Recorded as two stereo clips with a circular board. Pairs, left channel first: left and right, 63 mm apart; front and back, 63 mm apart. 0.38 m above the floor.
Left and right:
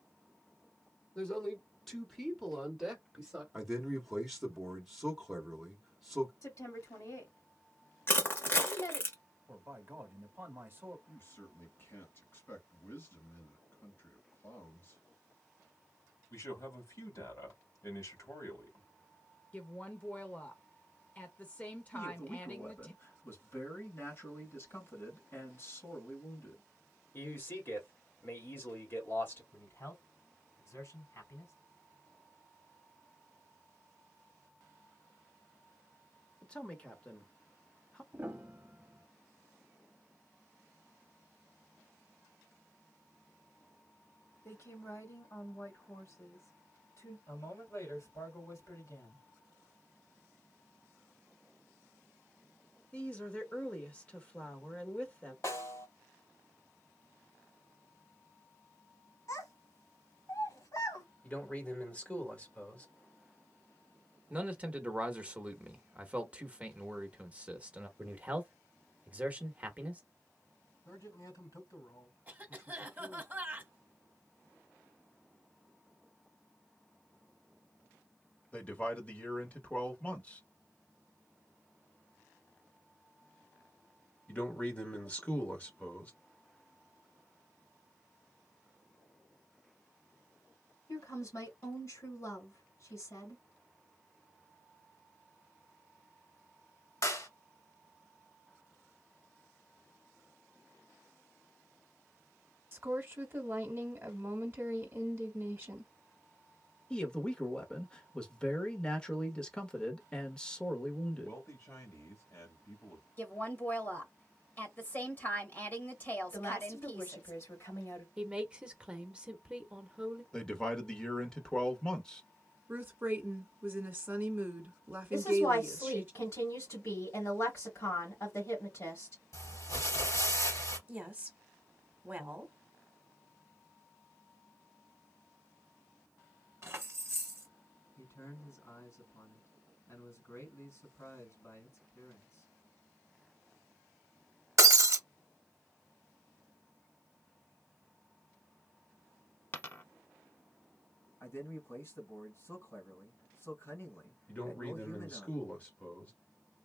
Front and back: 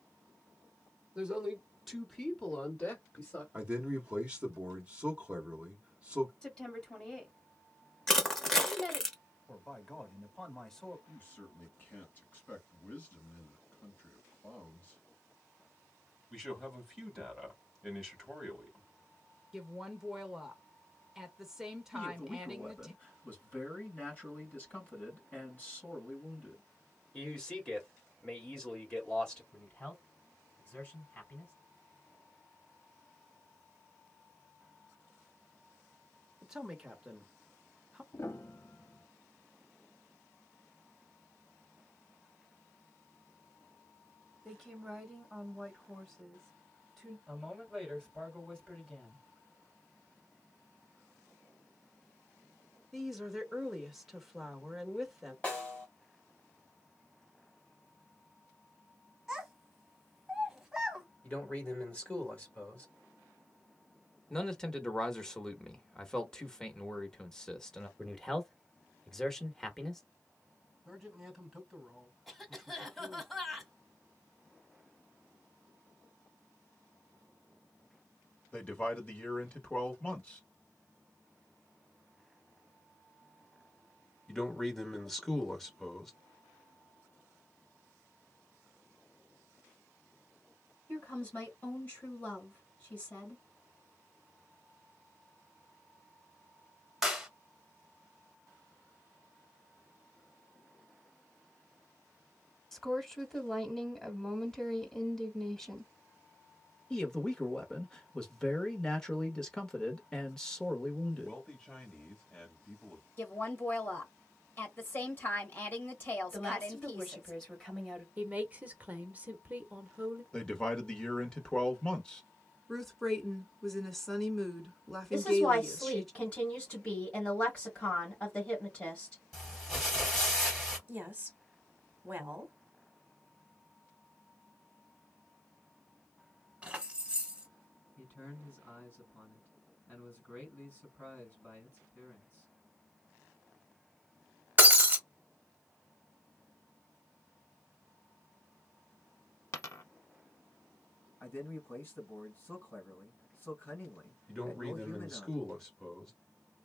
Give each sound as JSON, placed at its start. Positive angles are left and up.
{"t": 1.1, "sound": "a woman speaking", "azimuth_deg": 140, "distance_m": 1.2}
{"t": 3.5, "sound": "a man speaking", "azimuth_deg": -160, "distance_m": 0.8}
{"t": 6.4, "sound": "a woman speaking", "azimuth_deg": 75, "distance_m": 1.6}
{"t": 8.1, "sound": "crushing", "azimuth_deg": 80, "distance_m": 1.0}
{"t": 9.5, "sound": "a man speaking", "azimuth_deg": -75, "distance_m": 1.0}
{"t": 11.1, "sound": "a man speaking", "azimuth_deg": 50, "distance_m": 2.5}
{"t": 16.3, "sound": "a man speaking", "azimuth_deg": 85, "distance_m": 2.0}
{"t": 19.5, "sound": "a woman speaking", "azimuth_deg": 110, "distance_m": 0.8}
{"t": 21.9, "sound": "a man speaking", "azimuth_deg": 55, "distance_m": 2.5}
{"t": 27.1, "sound": "a man speaking", "azimuth_deg": 70, "distance_m": 1.8}
{"t": 29.5, "sound": "a man speaking", "azimuth_deg": 65, "distance_m": 2.5}
{"t": 36.4, "sound": "a man speaking", "azimuth_deg": 115, "distance_m": 0.9}
{"t": 38.1, "sound": "a piano", "azimuth_deg": -35, "distance_m": 0.5}
{"t": 44.5, "sound": "a woman speaking", "azimuth_deg": 80, "distance_m": 1.9}
{"t": 47.3, "sound": "a man speaking", "azimuth_deg": 75, "distance_m": 2.5}
{"t": 52.9, "sound": "a woman speaking", "azimuth_deg": 95, "distance_m": 1.1}
{"t": 55.4, "sound": "a snare drum", "azimuth_deg": 65, "distance_m": 2.5}
{"t": 59.3, "sound": "a child speaking", "azimuth_deg": 90, "distance_m": 2.0}
{"t": 61.2, "sound": "a man speaking", "azimuth_deg": 45, "distance_m": 1.4}
{"t": 64.3, "sound": "a man speaking", "azimuth_deg": -65, "distance_m": 0.8}
{"t": 68.0, "sound": "a man speaking", "azimuth_deg": -75, "distance_m": 0.8}
{"t": 70.8, "sound": "a man speaking", "azimuth_deg": 90, "distance_m": 2.5}
{"t": 72.3, "sound": "a cough", "azimuth_deg": -85, "distance_m": 1.2}
{"t": 78.5, "sound": "a man speaking", "azimuth_deg": 45, "distance_m": 1.1}
{"t": 84.3, "sound": "a man speaking", "azimuth_deg": 75, "distance_m": 1.0}
{"t": 90.9, "sound": "a woman speaking", "azimuth_deg": 65, "distance_m": 2.0}
{"t": 97.0, "sound": "a clap", "azimuth_deg": 95, "distance_m": 1.4}
{"t": 102.7, "sound": "a woman speaking", "azimuth_deg": -75, "distance_m": 1.1}
{"t": 106.9, "sound": "a man speaking", "azimuth_deg": 50, "distance_m": 0.8}
{"t": 111.2, "sound": "a man speaking", "azimuth_deg": 70, "distance_m": 1.3}
{"t": 113.2, "sound": "a woman speaking", "azimuth_deg": 45, "distance_m": 1.5}
{"t": 116.3, "sound": "a woman speaking", "azimuth_deg": 80, "distance_m": 2.0}
{"t": 118.2, "sound": "a woman speaking", "azimuth_deg": -145, "distance_m": 0.9}
{"t": 120.3, "sound": "a man speaking", "azimuth_deg": 35, "distance_m": 0.8}
{"t": 122.7, "sound": "a woman speaking", "azimuth_deg": -85, "distance_m": 1.4}
{"t": 125.1, "sound": "a woman speaking", "azimuth_deg": 70, "distance_m": 1.9}
{"t": 129.3, "sound": "crumpling", "azimuth_deg": 85, "distance_m": 2.5}
{"t": 130.9, "sound": "a woman speaking", "azimuth_deg": -135, "distance_m": 1.1}
{"t": 136.6, "sound": "keys jangling", "azimuth_deg": -115, "distance_m": 0.9}
{"t": 138.0, "sound": "a man speaking", "azimuth_deg": 60, "distance_m": 2.5}
{"t": 144.6, "sound": "breaking glass", "azimuth_deg": -120, "distance_m": 0.6}
{"t": 149.5, "sound": "a dropped coin", "azimuth_deg": 40, "distance_m": 0.6}
{"t": 151.2, "sound": "a man speaking", "azimuth_deg": 50, "distance_m": 1.9}
{"t": 154.3, "sound": "a man speaking", "azimuth_deg": 75, "distance_m": 1.2}